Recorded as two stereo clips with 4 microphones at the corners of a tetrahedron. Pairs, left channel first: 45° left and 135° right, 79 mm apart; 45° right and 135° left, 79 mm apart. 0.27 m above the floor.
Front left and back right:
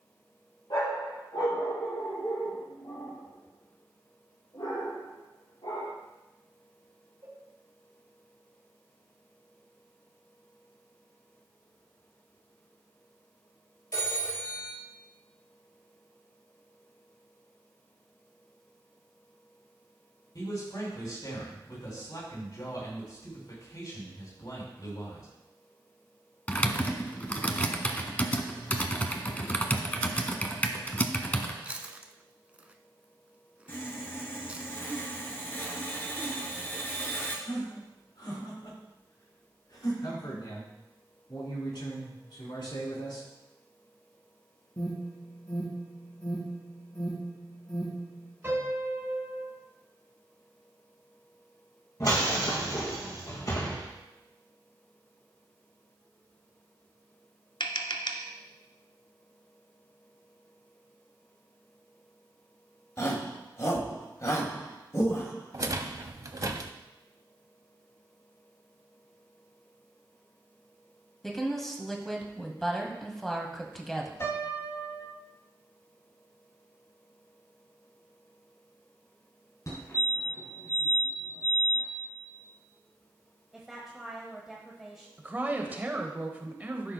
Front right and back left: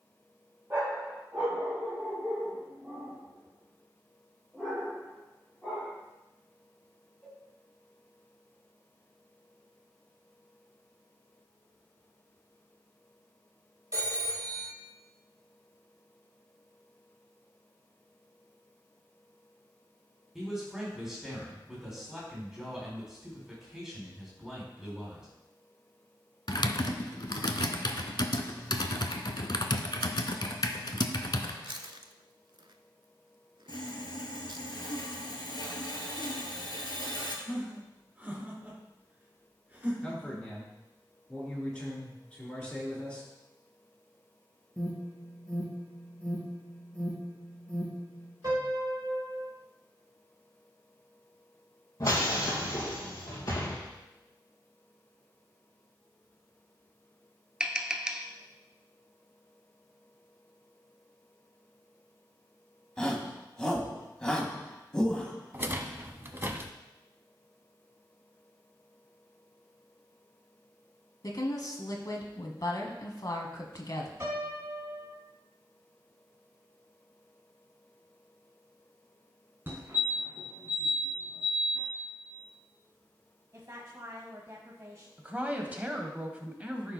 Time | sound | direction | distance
0.7 | a dog barking | 70° left | 4.5 m
7.2 | a cowbell | 120° right | 2 m
13.9 | a phone ringing | 90° left | 4 m
20.4 | a man speaking | 50° left | 2.5 m
26.5 | typing on a keyboard | 25° right | 0.9 m
31.6 | chewing | 150° left | 0.6 m
33.7 | sawing | 20° right | 1.5 m
37.5 | laughter | 65° left | 3.5 m
40.0 | a man speaking | 30° left | 3.5 m
44.8 | an alarm | 30° left | 3 m
48.4 | a piano | 165° left | 4 m
52.0 | breaking glass | straight ahead | 3 m
57.6 | tapping | 55° left | 0.7 m
63.0 | a shout | 30° left | 1.6 m
65.5 | a rattle | 170° right | 0.7 m
71.2 | a woman speaking | 40° right | 1.4 m
74.2 | a piano | 90° left | 1.9 m
79.7 | a fire alarm | 80° left | 3.5 m
83.5 | a woman speaking | 140° left | 1.2 m
85.2 | a woman speaking | straight behind | 1.2 m